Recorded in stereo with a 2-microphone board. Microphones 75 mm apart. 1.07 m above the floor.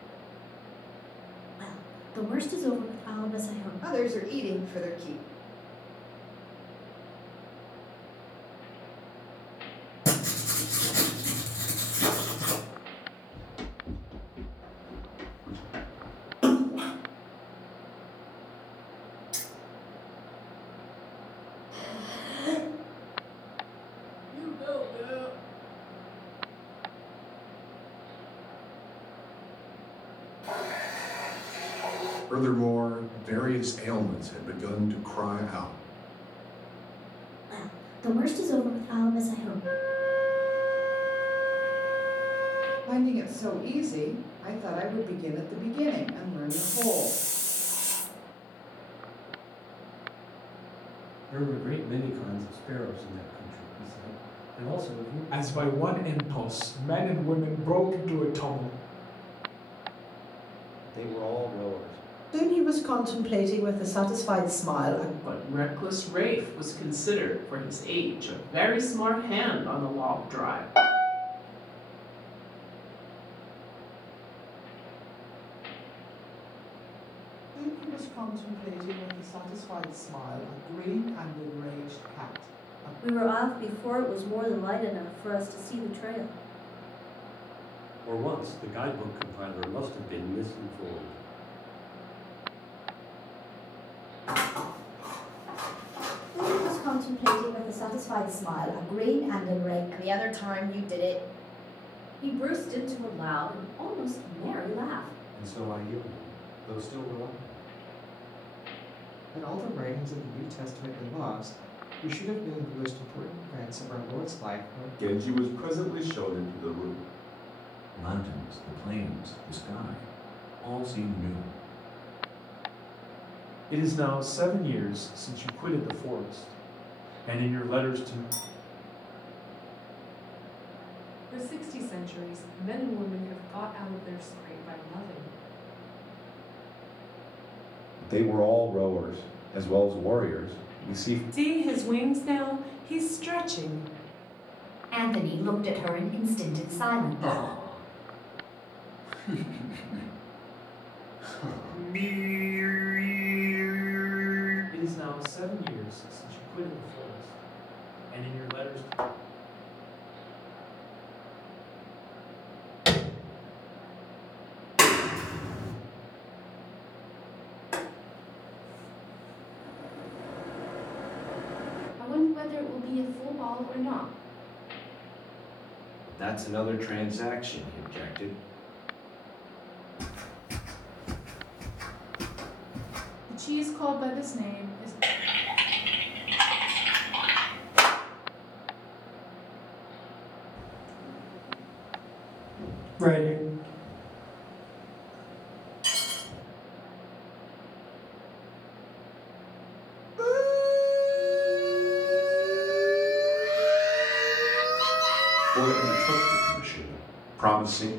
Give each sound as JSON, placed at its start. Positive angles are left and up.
{"t": 1.6, "sound": "a woman speaking", "side_deg": 25, "distance_m": 0.6}
{"t": 3.8, "sound": "a woman speaking", "side_deg": -15, "distance_m": 0.8}
{"t": 10.1, "sound": "writing", "side_deg": 40, "distance_m": 1.5}
{"t": 13.3, "sound": "running footsteps", "side_deg": 0, "distance_m": 1.5}
{"t": 16.4, "sound": "a splash", "side_deg": -15, "distance_m": 1.1}
{"t": 19.3, "sound": "keys jangling", "side_deg": -80, "distance_m": 1.0}
{"t": 21.7, "sound": "breathing", "side_deg": -70, "distance_m": 1.2}
{"t": 24.3, "sound": "a child speaking", "side_deg": -40, "distance_m": 0.8}
{"t": 30.4, "sound": "a running tap", "side_deg": 15, "distance_m": 1.2}
{"t": 32.3, "sound": "a man speaking", "side_deg": 5, "distance_m": 0.8}
{"t": 37.5, "sound": "a woman speaking", "side_deg": -55, "distance_m": 0.9}
{"t": 39.6, "sound": "a flute", "side_deg": -15, "distance_m": 0.7}
{"t": 42.9, "sound": "a woman speaking", "side_deg": -65, "distance_m": 0.8}
{"t": 46.5, "sound": "a hiss", "side_deg": -35, "distance_m": 0.7}
{"t": 51.3, "sound": "a man speaking", "side_deg": -45, "distance_m": 1.4}
{"t": 55.3, "sound": "a man speaking", "side_deg": 45, "distance_m": 0.7}
{"t": 60.9, "sound": "a man speaking", "side_deg": 55, "distance_m": 0.5}
{"t": 62.3, "sound": "a woman speaking", "side_deg": -5, "distance_m": 0.8}
{"t": 65.2, "sound": "a woman speaking", "side_deg": -75, "distance_m": 1.4}
{"t": 70.8, "sound": "a piano", "side_deg": 40, "distance_m": 0.6}
{"t": 77.5, "sound": "a woman speaking", "side_deg": -30, "distance_m": 1.2}
{"t": 83.0, "sound": "a woman speaking", "side_deg": 30, "distance_m": 0.5}
{"t": 88.0, "sound": "a man speaking", "side_deg": -35, "distance_m": 0.7}
{"t": 94.3, "sound": "scissors", "side_deg": -30, "distance_m": 1.1}
{"t": 96.3, "sound": "a woman speaking", "side_deg": 50, "distance_m": 0.9}
{"t": 99.9, "sound": "a woman speaking", "side_deg": -25, "distance_m": 0.5}
{"t": 102.2, "sound": "a woman speaking", "side_deg": -60, "distance_m": 1.1}
{"t": 105.3, "sound": "a man speaking", "side_deg": -75, "distance_m": 0.9}
{"t": 109.3, "sound": "a man speaking", "side_deg": 0, "distance_m": 0.5}
{"t": 115.0, "sound": "a man speaking", "side_deg": -70, "distance_m": 0.9}
{"t": 118.0, "sound": "a man speaking", "side_deg": -30, "distance_m": 1.5}
{"t": 123.7, "sound": "a man speaking", "side_deg": -60, "distance_m": 0.8}
{"t": 128.3, "sound": "a clink", "side_deg": -85, "distance_m": 1.2}
{"t": 131.3, "sound": "a woman speaking", "side_deg": 0, "distance_m": 1.4}
{"t": 138.0, "sound": "a man speaking", "side_deg": 55, "distance_m": 0.7}
{"t": 141.3, "sound": "a woman speaking", "side_deg": -5, "distance_m": 0.7}
{"t": 144.9, "sound": "a woman speaking", "side_deg": -25, "distance_m": 1.5}
{"t": 147.2, "sound": "laughter", "side_deg": 10, "distance_m": 0.6}
{"t": 151.7, "sound": "singing", "side_deg": 5, "distance_m": 0.5}
{"t": 154.7, "sound": "a man speaking", "side_deg": 30, "distance_m": 1.1}
{"t": 159.0, "sound": "a thud", "side_deg": -20, "distance_m": 1.9}
{"t": 162.9, "sound": "tapping", "side_deg": 5, "distance_m": 1.4}
{"t": 164.8, "sound": "a clap", "side_deg": 0, "distance_m": 0.7}
{"t": 167.7, "sound": "boiling", "side_deg": 30, "distance_m": 0.6}
{"t": 172.0, "sound": "a woman speaking", "side_deg": 0, "distance_m": 1.1}
{"t": 176.1, "sound": "a man speaking", "side_deg": 15, "distance_m": 1.1}
{"t": 180.0, "sound": "footsteps", "side_deg": -25, "distance_m": 1.3}
{"t": 183.3, "sound": "a woman speaking", "side_deg": -45, "distance_m": 0.5}
{"t": 185.0, "sound": "typing on a keyboard", "side_deg": -30, "distance_m": 0.6}
{"t": 190.6, "sound": "writing", "side_deg": -30, "distance_m": 1.6}
{"t": 195.8, "sound": "dishes clattering", "side_deg": -75, "distance_m": 1.2}
{"t": 200.2, "sound": "a scream", "side_deg": -55, "distance_m": 0.5}
{"t": 205.5, "sound": "a man speaking", "side_deg": -30, "distance_m": 1.0}